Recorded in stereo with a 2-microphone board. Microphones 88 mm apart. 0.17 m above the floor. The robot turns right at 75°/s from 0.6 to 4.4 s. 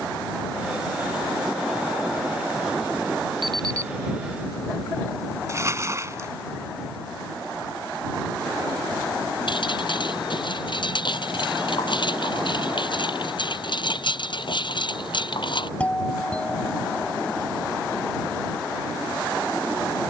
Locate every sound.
3.4 s an alarm clock: 65° right; by 3.9 s 25° right
5.5 s crumpling: 35° right (ahead or behind)
9.5 s dripping: 65° left (ahead or behind)
15.8 s a doorbell: 15° left (ahead or behind)